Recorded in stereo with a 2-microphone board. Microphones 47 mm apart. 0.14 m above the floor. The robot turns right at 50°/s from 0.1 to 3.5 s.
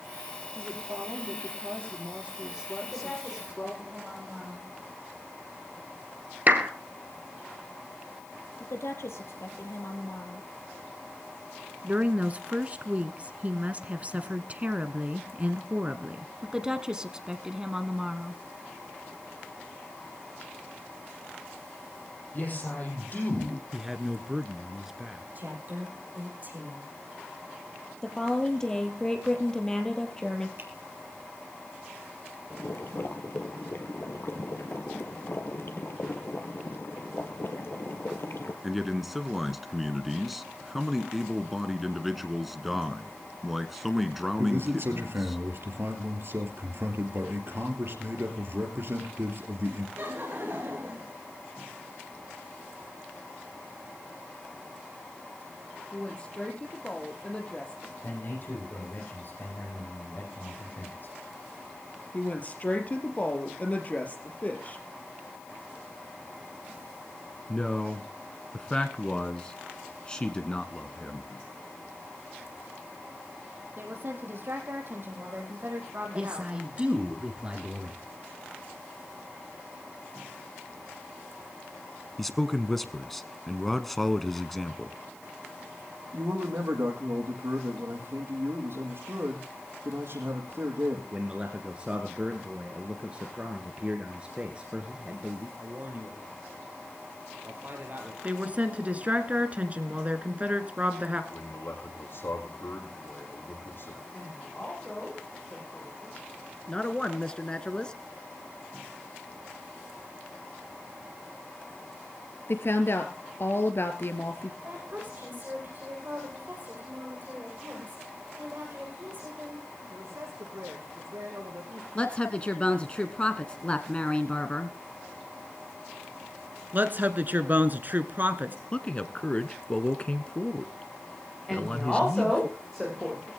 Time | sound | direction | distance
0.6 | a woman speaking | 105° right | 5 m
2.8 | a woman speaking | 165° left | 8 m
6.5 | a clap | 40° right (ahead or behind) | 1.9 m
8.6 | a woman speaking | 70° left (ahead or behind) | 3.5 m
11.8 | a woman speaking | 30° right (ahead or behind) | 1.1 m
16.4 | a woman speaking | 15° right (ahead or behind) | 1.2 m
22.3 | a man speaking | 40° left (ahead or behind) | 5.5 m
23.7 | a man speaking | 10° right (ahead or behind) | 1.5 m
25.4 | a woman speaking | 40° right (ahead or behind) | 7.5 m
28.0 | a woman speaking | 15° left (ahead or behind) | 3.5 m
30.6 | a finger snap | 50° right (ahead or behind) | 4 m
32.5 | boiling | 60° left (ahead or behind) | 2.5 m
38.6 | a man speaking | 5° right (ahead or behind) | 1.5 m
44.4 | a man speaking | 60° right (ahead or behind) | 3.5 m
50.0 | laughter | 60° right (ahead or behind) | 2.5 m
55.9 | a woman speaking | 25° left (ahead or behind) | 4 m
58.0 | a man speaking | 45° left (ahead or behind) | 7 m
62.1 | a woman speaking | 35° left (ahead or behind) | 3 m
67.5 | a man speaking | 20° left (ahead or behind) | 1.4 m
73.8 | a woman speaking | 50° right (ahead or behind) | 5 m
76.1 | a man speaking | 25° right (ahead or behind) | 2.5 m
82.2 | a man speaking | 5° left (ahead or behind) | 1.0 m
86.1 | a man speaking | 65° right (ahead or behind) | 5 m
91.1 | a man speaking | 25° right (ahead or behind) | 2.0 m
95.6 | a man speaking | 45° right (ahead or behind) | 4 m
98.2 | a woman speaking | 30° right (ahead or behind) | 2 m
101.3 | a man speaking | 55° left (ahead or behind) | 7 m
104.1 | a woman speaking | 20° left (ahead or behind) | 9 m
106.7 | a man speaking | 20° left (ahead or behind) | 1.7 m
112.5 | a woman speaking | 55° left (ahead or behind) | 2.5 m
114.6 | a woman speaking | 40° right (ahead or behind) | 9.5 m
119.9 | a man speaking | 70° right (ahead or behind) | 7.5 m
122.0 | a woman speaking | 25° left (ahead or behind) | 1.2 m
126.7 | a woman speaking | 45° right (ahead or behind) | 1.4 m
128.7 | a man speaking | 25° left (ahead or behind) | 1.2 m
131.5 | a woman speaking | 5° left (ahead or behind) | 10 m